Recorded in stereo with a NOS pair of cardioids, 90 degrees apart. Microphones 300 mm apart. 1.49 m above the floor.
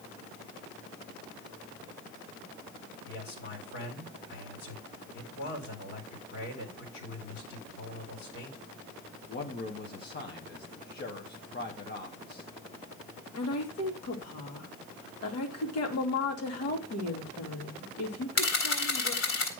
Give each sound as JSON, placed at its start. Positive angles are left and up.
{"t": 3.0, "sound": "a man speaking", "azimuth_deg": 50, "distance_m": 3.0}
{"t": 9.3, "sound": "a man speaking", "azimuth_deg": 35, "distance_m": 1.5}
{"t": 13.4, "sound": "a woman speaking", "azimuth_deg": 55, "distance_m": 2.5}
{"t": 18.4, "sound": "a camera shutter", "azimuth_deg": 50, "distance_m": 3.0}